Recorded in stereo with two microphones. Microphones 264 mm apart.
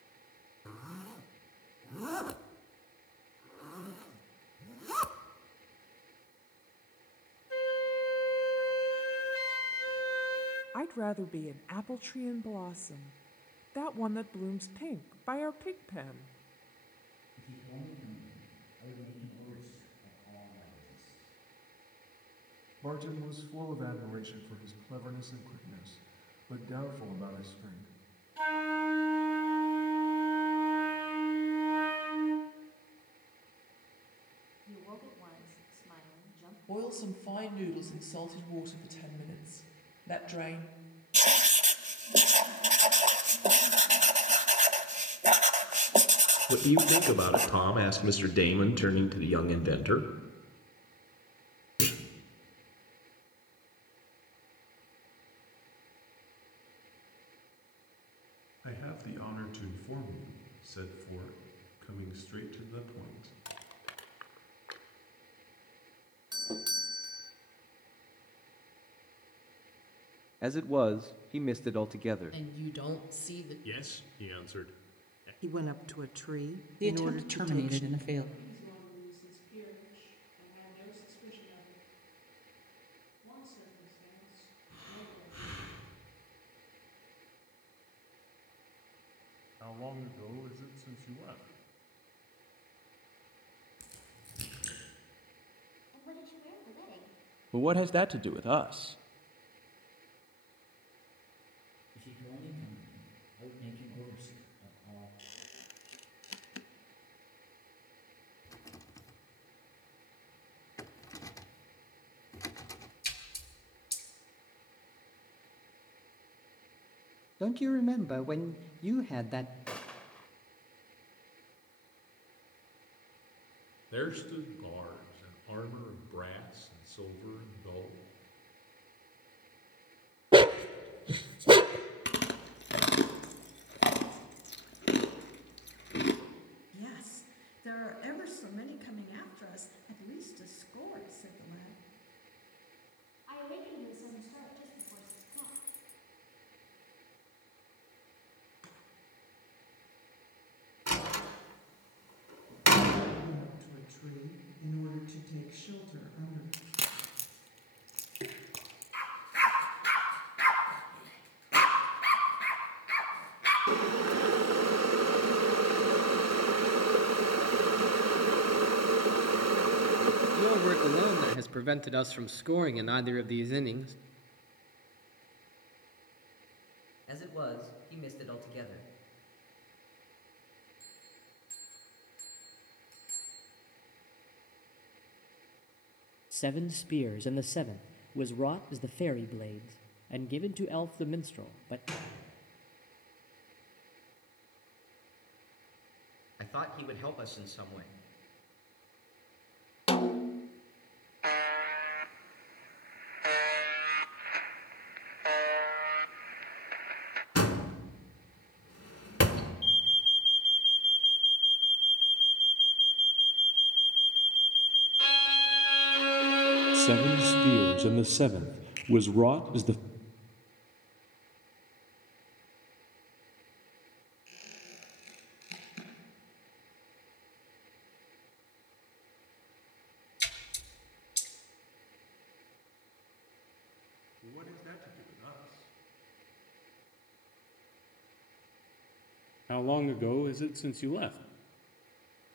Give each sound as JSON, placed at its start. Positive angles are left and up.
{"t": 0.7, "sound": "a zipper", "side_deg": 0, "distance_m": 1.4}
{"t": 7.5, "sound": "a flute", "side_deg": 55, "distance_m": 2.0}
{"t": 10.7, "sound": "a woman speaking", "side_deg": 10, "distance_m": 0.6}
{"t": 17.4, "sound": "a man speaking", "side_deg": 40, "distance_m": 4.5}
{"t": 22.8, "sound": "a man speaking", "side_deg": -15, "distance_m": 4.0}
{"t": 28.4, "sound": "a flute", "side_deg": -5, "distance_m": 7.5}
{"t": 34.7, "sound": "a woman speaking", "side_deg": 5, "distance_m": 4.0}
{"t": 36.7, "sound": "a woman speaking", "side_deg": 30, "distance_m": 3.5}
{"t": 41.1, "sound": "writing", "side_deg": -25, "distance_m": 0.9}
{"t": 46.5, "sound": "a man speaking", "side_deg": 65, "distance_m": 1.4}
{"t": 51.8, "sound": "a clunk", "side_deg": 65, "distance_m": 1.8}
{"t": 58.6, "sound": "a man speaking", "side_deg": 75, "distance_m": 4.0}
{"t": 63.5, "sound": "crushing", "side_deg": 65, "distance_m": 1.7}
{"t": 66.3, "sound": "a doorbell", "side_deg": -15, "distance_m": 1.1}
{"t": 70.4, "sound": "a man speaking", "side_deg": -5, "distance_m": 0.6}
{"t": 72.3, "sound": "a woman speaking", "side_deg": 55, "distance_m": 2.0}
{"t": 73.7, "sound": "a man speaking", "side_deg": 60, "distance_m": 1.5}
{"t": 75.4, "sound": "a woman speaking", "side_deg": -60, "distance_m": 1.1}
{"t": 76.8, "sound": "a woman speaking", "side_deg": -35, "distance_m": 1.8}
{"t": 78.3, "sound": "a woman speaking", "side_deg": 85, "distance_m": 9.5}
{"t": 84.7, "sound": "breathing", "side_deg": 75, "distance_m": 6.0}
{"t": 89.6, "sound": "a man speaking", "side_deg": -10, "distance_m": 4.0}
{"t": 93.8, "sound": "a crack", "side_deg": 70, "distance_m": 5.5}
{"t": 95.9, "sound": "a woman speaking", "side_deg": 35, "distance_m": 5.5}
{"t": 97.5, "sound": "a man speaking", "side_deg": -20, "distance_m": 0.6}
{"t": 102.0, "sound": "a man speaking", "side_deg": 25, "distance_m": 7.5}
{"t": 105.2, "sound": "a squeak", "side_deg": 55, "distance_m": 0.8}
{"t": 108.5, "sound": "a rattle", "side_deg": 10, "distance_m": 1.0}
{"t": 113.0, "sound": "a splash", "side_deg": 35, "distance_m": 2.5}
{"t": 117.4, "sound": "a man speaking", "side_deg": 0, "distance_m": 1.1}
{"t": 119.7, "sound": "a gunshot", "side_deg": 5, "distance_m": 1.7}
{"t": 123.9, "sound": "a man speaking", "side_deg": 65, "distance_m": 3.0}
{"t": 130.3, "sound": "a dog barking", "side_deg": -20, "distance_m": 0.8}
{"t": 132.1, "sound": "chewing", "side_deg": 40, "distance_m": 1.4}
{"t": 136.7, "sound": "a woman speaking", "side_deg": 50, "distance_m": 3.5}
{"t": 143.3, "sound": "a woman speaking", "side_deg": 75, "distance_m": 4.5}
{"t": 144.8, "sound": "keys jangling", "side_deg": 75, "distance_m": 1.2}
{"t": 148.6, "sound": "chopping", "side_deg": 60, "distance_m": 6.0}
{"t": 150.9, "sound": "a door slam", "side_deg": -75, "distance_m": 3.5}
{"t": 153.1, "sound": "a woman speaking", "side_deg": 85, "distance_m": 9.0}
{"t": 156.5, "sound": "a crack", "side_deg": -25, "distance_m": 2.5}
{"t": 158.9, "sound": "a dog barking", "side_deg": 40, "distance_m": 4.0}
{"t": 163.7, "sound": "boiling", "side_deg": -75, "distance_m": 0.6}
{"t": 170.4, "sound": "a man speaking", "side_deg": -45, "distance_m": 0.9}
{"t": 177.1, "sound": "a man speaking", "side_deg": 60, "distance_m": 3.5}
{"t": 180.8, "sound": "a bell", "side_deg": 35, "distance_m": 9.0}
{"t": 186.3, "sound": "a man speaking", "side_deg": 30, "distance_m": 0.7}
{"t": 191.9, "sound": "a gunshot", "side_deg": 0, "distance_m": 5.5}
{"t": 196.4, "sound": "a man speaking", "side_deg": 60, "distance_m": 2.0}
{"t": 199.9, "sound": "a snare drum", "side_deg": 20, "distance_m": 0.8}
{"t": 201.2, "sound": "a buzzer", "side_deg": -35, "distance_m": 0.6}
{"t": 207.3, "sound": "a door slam", "side_deg": 65, "distance_m": 1.5}
{"t": 209.6, "sound": "an alarm", "side_deg": -20, "distance_m": 1.4}
{"t": 215.0, "sound": "a violin", "side_deg": -55, "distance_m": 4.5}
{"t": 216.7, "sound": "a man speaking", "side_deg": -25, "distance_m": 1.0}
{"t": 218.8, "sound": "a finger snap", "side_deg": 45, "distance_m": 4.0}
{"t": 224.3, "sound": "a squeak", "side_deg": 85, "distance_m": 5.5}
{"t": 230.2, "sound": "a splash", "side_deg": 40, "distance_m": 1.9}
{"t": 234.2, "sound": "a man speaking", "side_deg": -50, "distance_m": 5.0}
{"t": 239.5, "sound": "a man speaking", "side_deg": 35, "distance_m": 0.9}